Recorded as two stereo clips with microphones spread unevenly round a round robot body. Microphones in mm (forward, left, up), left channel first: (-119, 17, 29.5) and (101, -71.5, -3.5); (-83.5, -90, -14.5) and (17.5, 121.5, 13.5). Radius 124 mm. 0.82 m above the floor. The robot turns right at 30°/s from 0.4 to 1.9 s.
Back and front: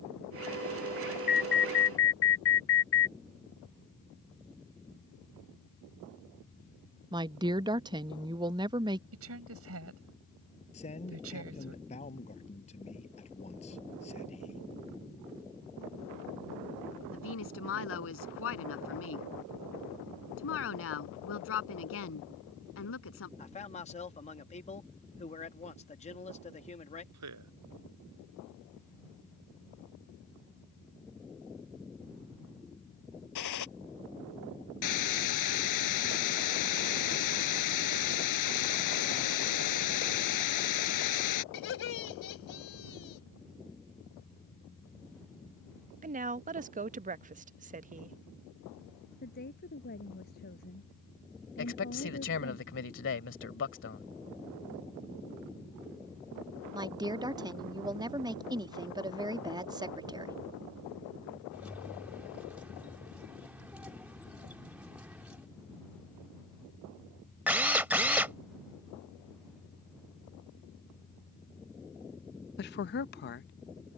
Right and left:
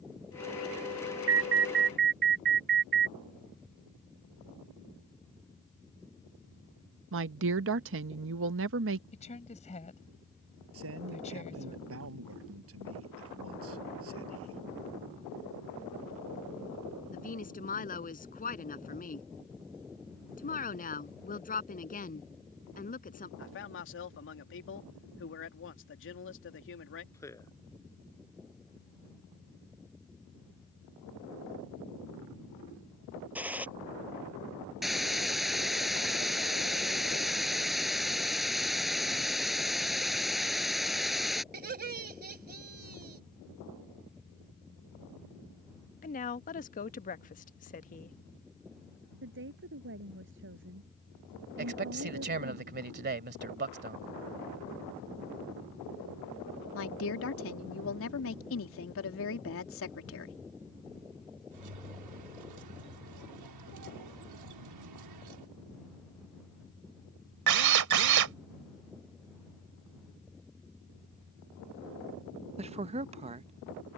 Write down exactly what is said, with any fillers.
My dear D'Artagnan, you will never make— He turned his head. Send Captain Baumgarten to me at once, said he. The Venus de Milo is quite enough for me. Tomorrow now, we'll drop in again and look at something. I found myself among a people who were at once the gentlest of the human race. Clear. And now let us go to breakfast, said he. The day for the wedding was chosen. Expect to see the chairman of the committee today, Mister Buckstone. My dear D'Artagnan, you will never make anything but a very bad secretary. But for her part,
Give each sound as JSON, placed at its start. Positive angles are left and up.
{"t": 1.3, "sound": "an alarm", "azimuth_deg": 95}
{"t": 7.1, "sound": "a woman speaking", "azimuth_deg": 35}
{"t": 9.1, "sound": "a woman speaking", "azimuth_deg": -50}
{"t": 10.7, "sound": "a man speaking", "azimuth_deg": 90}
{"t": 17.1, "sound": "a woman speaking", "azimuth_deg": -170}
{"t": 23.4, "sound": "a man speaking", "azimuth_deg": -140}
{"t": 27.1, "sound": "a man speaking", "azimuth_deg": -35}
{"t": 33.4, "sound": "a gunshot", "azimuth_deg": 145}
{"t": 34.8, "sound": "a hiss", "azimuth_deg": 155}
{"t": 41.5, "sound": "laughter", "azimuth_deg": 115}
{"t": 46.0, "sound": "a woman speaking", "azimuth_deg": -70}
{"t": 49.2, "sound": "a woman speaking", "azimuth_deg": 105}
{"t": 51.6, "sound": "a man speaking", "azimuth_deg": 110}
{"t": 56.7, "sound": "a woman speaking", "azimuth_deg": -90}
{"t": 61.5, "sound": "keys jangling", "azimuth_deg": 60}
{"t": 67.5, "sound": "a drill", "azimuth_deg": 65}
{"t": 72.6, "sound": "a woman speaking", "azimuth_deg": 125}